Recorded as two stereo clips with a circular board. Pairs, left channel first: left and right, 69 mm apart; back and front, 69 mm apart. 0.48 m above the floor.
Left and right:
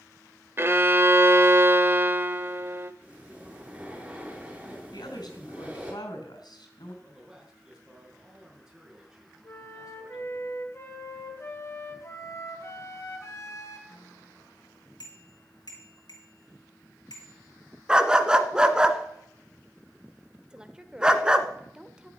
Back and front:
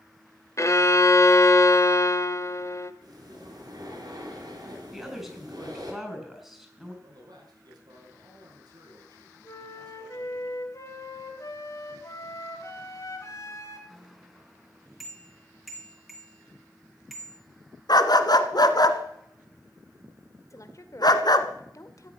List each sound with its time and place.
0.6 s a violin: 140° right, 0.8 m
3.0 s breathing: 15° right, 5.5 m
4.9 s a woman speaking: 85° left, 4.5 m
7.0 s a man speaking: 5° right, 5 m
9.4 s a flute: 140° left, 4 m
13.9 s a bicycle bell: 85° left, 3.5 m
17.9 s a dog barking: 170° right, 1.3 m
20.5 s a woman speaking: 165° right, 1.6 m